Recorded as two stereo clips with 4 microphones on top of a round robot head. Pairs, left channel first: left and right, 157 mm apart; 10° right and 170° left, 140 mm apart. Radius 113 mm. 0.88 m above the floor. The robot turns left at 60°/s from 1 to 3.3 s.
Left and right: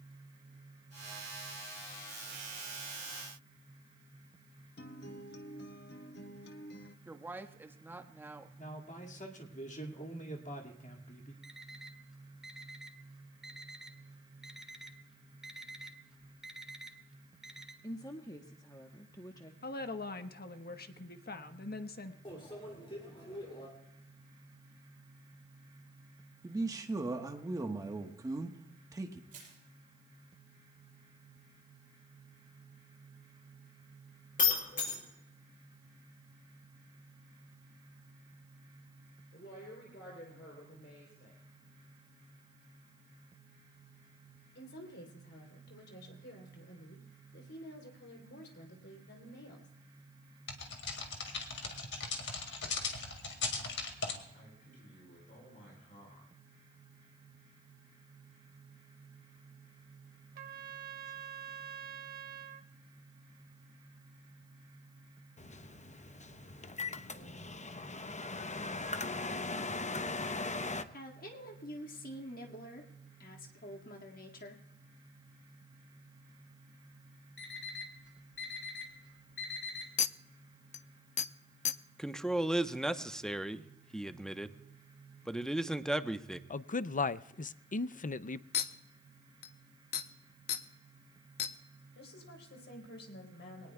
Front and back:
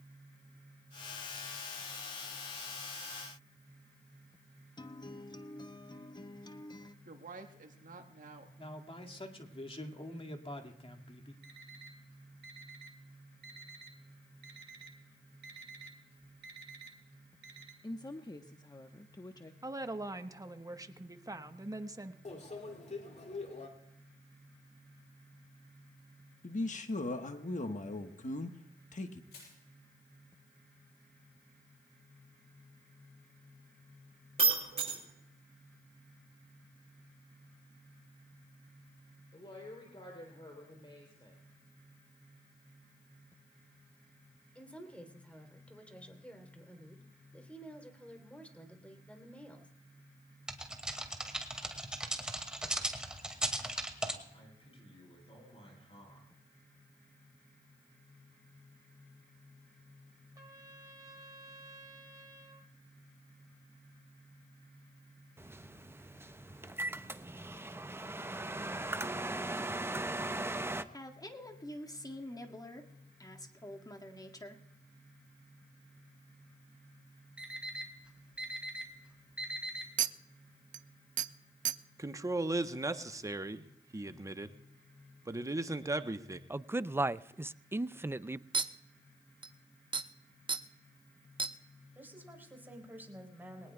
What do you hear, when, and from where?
4.8 s a guitar: 50° left, 0.8 m
7.0 s a woman speaking: 165° right, 1.4 m
8.6 s a man speaking: 40° left, 2 m
11.4 s an alarm clock: straight behind, 1.8 m
17.8 s a woman speaking: 35° left, 1.0 m
19.6 s a woman speaking: 105° left, 1.2 m
22.2 s a microwave: 25° left, 2.5 m
26.4 s a man speaking: 25° right, 1.2 m
29.3 s crushing: 35° right, 6.5 m
34.4 s breaking glass: 125° left, 6 m
39.3 s a woman speaking: 45° left, 3 m
44.5 s a woman speaking: 70° left, 3.5 m
50.5 s typing on a keyboard: 85° left, 2 m
54.3 s a man speaking: 40° left, 10 m
60.4 s a trumpet: 115° right, 1.2 m
65.4 s a microwave: 100° left, 0.8 m
70.9 s a woman speaking: 55° left, 2 m
77.4 s an alarm clock: 85° left, 3.5 m
80.0 s a clink: 135° left, 0.5 m
82.0 s a man speaking: 170° left, 0.9 m
86.5 s a man speaking: 100° left, 0.5 m
88.5 s a clink: 110° left, 0.8 m
92.0 s a woman speaking: 95° left, 4.5 m